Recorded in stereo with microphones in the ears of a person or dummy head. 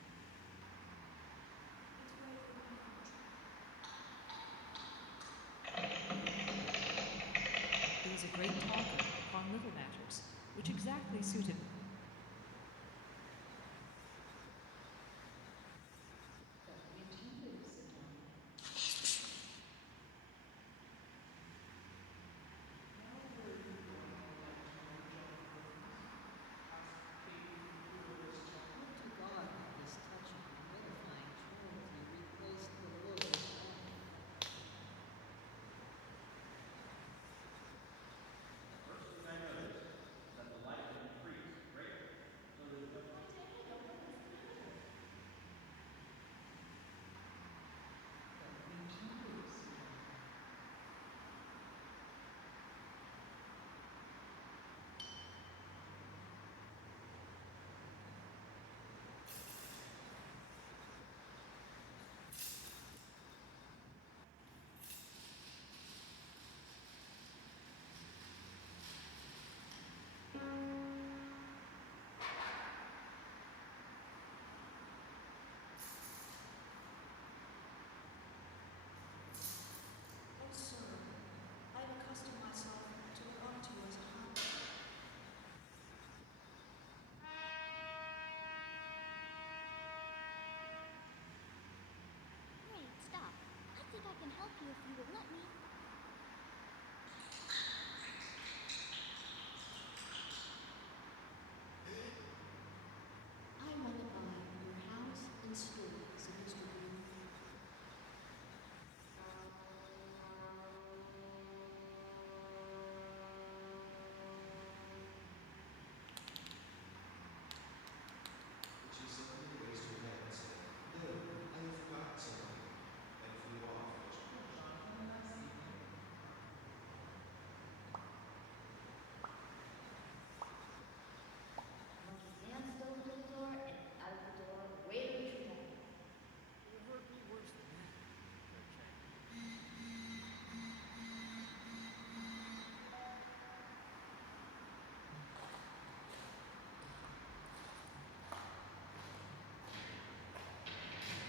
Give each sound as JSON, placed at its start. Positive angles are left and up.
{"t": 2.0, "sound": "a woman speaking", "side_deg": -80, "distance_m": 1.8}
{"t": 3.8, "sound": "dripping", "side_deg": -10, "distance_m": 4.5}
{"t": 5.6, "sound": "typing on a keyboard", "side_deg": -5, "distance_m": 1.4}
{"t": 8.0, "sound": "a woman speaking", "side_deg": 40, "distance_m": 0.5}
{"t": 10.6, "sound": "a phone buzzing", "side_deg": -10, "distance_m": 1.6}
{"t": 16.7, "sound": "a woman speaking", "side_deg": -5, "distance_m": 3.5}
{"t": 18.6, "sound": "a sneeze", "side_deg": 75, "distance_m": 1.0}
{"t": 22.9, "sound": "a woman speaking", "side_deg": 25, "distance_m": 3.0}
{"t": 28.7, "sound": "a man speaking", "side_deg": 65, "distance_m": 1.6}
{"t": 33.2, "sound": "a crack", "side_deg": 0, "distance_m": 0.6}
{"t": 38.7, "sound": "a man speaking", "side_deg": -55, "distance_m": 2.5}
{"t": 43.1, "sound": "a woman speaking", "side_deg": -90, "distance_m": 3.0}
{"t": 48.4, "sound": "a woman speaking", "side_deg": -40, "distance_m": 2.5}
{"t": 55.0, "sound": "a bell", "side_deg": 0, "distance_m": 0.9}
{"t": 59.3, "sound": "keys jangling", "side_deg": -20, "distance_m": 1.8}
{"t": 65.0, "sound": "crumpling", "side_deg": -75, "distance_m": 2.5}
{"t": 70.3, "sound": "a piano", "side_deg": -40, "distance_m": 1.5}
{"t": 72.2, "sound": "a dog barking", "side_deg": 30, "distance_m": 1.8}
{"t": 75.8, "sound": "keys jangling", "side_deg": -75, "distance_m": 3.5}
{"t": 80.4, "sound": "a woman speaking", "side_deg": 55, "distance_m": 2.5}
{"t": 84.4, "sound": "a clap", "side_deg": -70, "distance_m": 5.0}
{"t": 87.2, "sound": "a trumpet", "side_deg": 65, "distance_m": 1.9}
{"t": 92.7, "sound": "a woman speaking", "side_deg": 25, "distance_m": 0.5}
{"t": 97.1, "sound": "chewing", "side_deg": -70, "distance_m": 5.0}
{"t": 101.8, "sound": "a gasp", "side_deg": 40, "distance_m": 0.9}
{"t": 103.6, "sound": "a woman speaking", "side_deg": 80, "distance_m": 1.1}
{"t": 109.2, "sound": "a trumpet", "side_deg": 50, "distance_m": 1.6}
{"t": 116.1, "sound": "tapping", "side_deg": -25, "distance_m": 0.7}
{"t": 118.8, "sound": "a man speaking", "side_deg": -25, "distance_m": 4.0}
{"t": 124.3, "sound": "a woman speaking", "side_deg": -80, "distance_m": 2.5}
{"t": 127.9, "sound": "a pop", "side_deg": -35, "distance_m": 0.5}
{"t": 132.0, "sound": "a woman speaking", "side_deg": 5, "distance_m": 3.5}
{"t": 136.6, "sound": "a man speaking", "side_deg": -60, "distance_m": 0.5}
{"t": 139.0, "sound": "a phone buzzing", "side_deg": -75, "distance_m": 5.0}
{"t": 142.8, "sound": "a ringtone", "side_deg": -55, "distance_m": 4.0}
{"t": 145.1, "sound": "footsteps", "side_deg": -25, "distance_m": 1.8}
{"t": 149.7, "sound": "a cupboard door", "side_deg": -35, "distance_m": 4.5}